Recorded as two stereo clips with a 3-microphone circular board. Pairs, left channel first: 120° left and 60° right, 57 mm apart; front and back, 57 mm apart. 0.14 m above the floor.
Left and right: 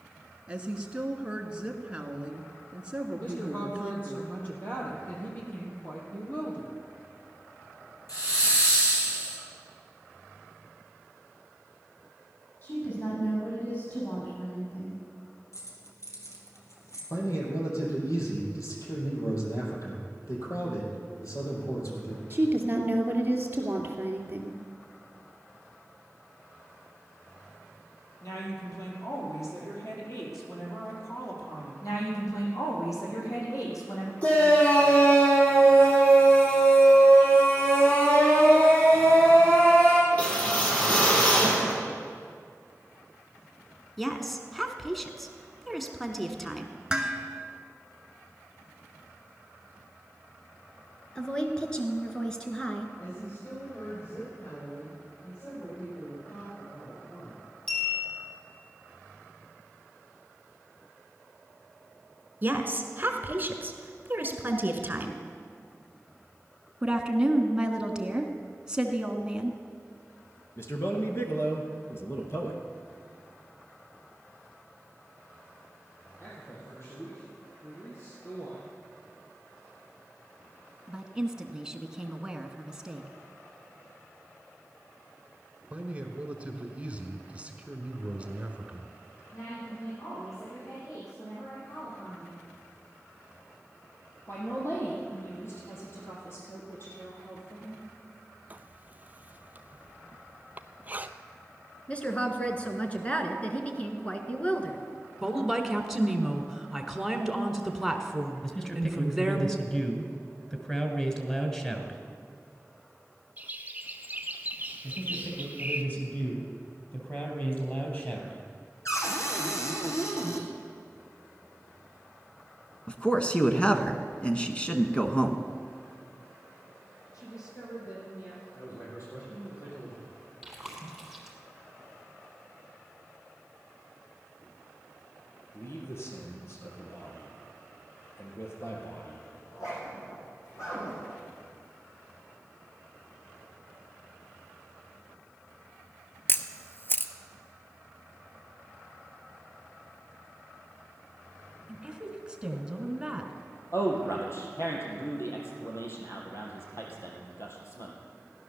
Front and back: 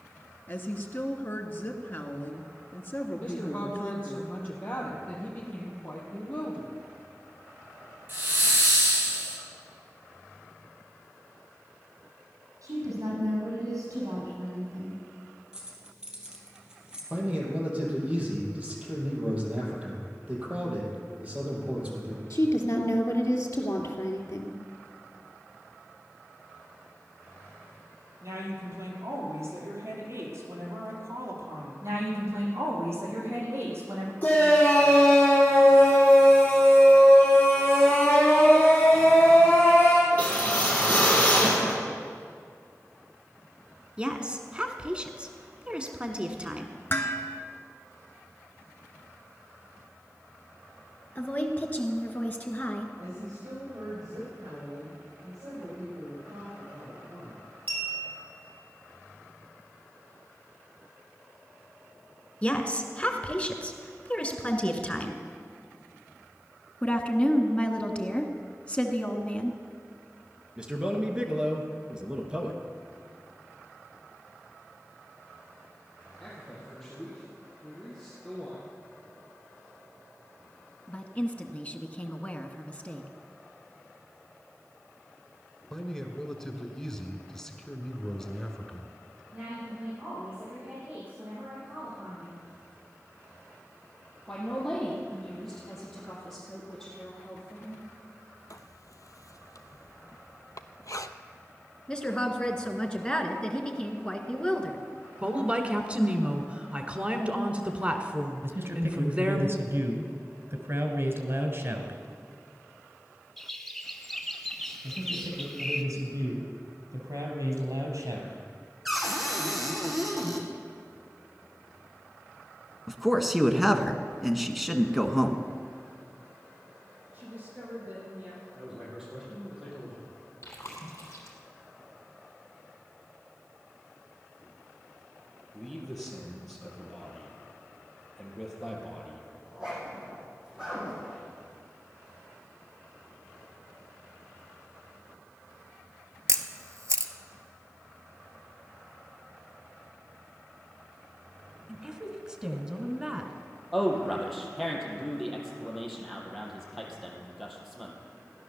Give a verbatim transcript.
As he still heard Zip howling, and several people were Mister Hogg learned so much about it that he became quite bewildered. She does not know what it is to watch for anything. Finding it relatively easy to secure Negroes in Africa, they crowded the southern ports with them. She does not know what it is to want for anything. Now you complain always that your head aches whenever I call upon you. Now you complain always that your head aches whenever... Yes, have patience. There is plenty of time. Avoid pitching your voice too high. As he still heard Zip howling, and several people were caught at once. Yes, have patience. There is plenty of time. Good afternoon, my little dear, said the old man. Mister Bonamy Bigelow is a little poet. But instantly she became aware of her mistake. Finding it relatively easy to secure Negroes in Africa. Now you complain always that your head aches whenever I call upon you. Why, no lady, he mused as he took off his coat which Carol held for him. Mister Hobbs read so much about it that he became quite bewildered. Followed by Captain Nemo, I climbed onto the platform, as Mister and from there this view, the crowd raised a loud shout. As Mister Pickwick made this view, the crowd raised a loud shout. Of course he would have her, and she shouldn't go home. She discovered that in the afternoon. That was my first question. Leave the sins of the body, and with thy body. Everything stands on a mat. Oh, rubbish. Harrington blew the exclamation out around his pipe stem and gushed of smoke.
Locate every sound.
0.5 s a woman speaking: straight ahead, 1.5 m
3.2 s a woman speaking: 65° left, 4 m
8.1 s a hiss: 125° left, 4 m
12.6 s a woman speaking: 165° left, 6 m
15.5 s keys jangling: 105° left, 3 m
17.1 s a man speaking: 110° left, 4.5 m
22.3 s a woman speaking: 10° right, 2.5 m
28.2 s a woman speaking: 145° left, 4.5 m
31.8 s a woman speaking: 135° left, 5 m
34.2 s a shout: 60° left, 5.5 m
40.1 s a whoosh: 60° left, 4 m
44.0 s a woman speaking: 155° right, 1.3 m
46.9 s dishes clattering: 10° left, 1.3 m
51.1 s a woman speaking: 50° left, 1.8 m
53.0 s a woman speaking: 160° left, 7.5 m
57.7 s a clink: 50° left, 4 m
62.4 s a woman speaking: 45° right, 1.5 m
66.8 s a woman speaking: 10° right, 1.3 m
70.6 s a man speaking: 110° left, 2 m
76.2 s a man speaking: 80° left, 4.5 m
80.9 s a woman speaking: straight ahead, 1.1 m
85.7 s a man speaking: 65° right, 1.5 m
89.3 s a woman speaking: 115° left, 6 m
94.3 s a woman speaking: 80° left, 4 m
98.5 s writing: straight ahead, 0.7 m
101.9 s a woman speaking: 65° left, 1.7 m
105.2 s a woman speaking: 150° right, 1.4 m
108.4 s a man speaking: 170° right, 1.9 m
113.4 s a bird: 70° right, 1.3 m
114.8 s a man speaking: 175° left, 3.5 m
118.8 s a cupboard door: 90° left, 2 m
122.9 s a man speaking: 90° left, 1.1 m
127.1 s a woman speaking: 120° left, 5.5 m
128.6 s a man speaking: 100° left, 5 m
130.4 s chewing: 25° left, 3 m
135.5 s a man speaking: 85° left, 4 m
139.4 s a zipper: 100° left, 7 m
146.3 s a camera shutter: 170° left, 0.9 m
151.7 s a woman speaking: 115° right, 1.4 m
153.7 s a man speaking: 90° left, 3.5 m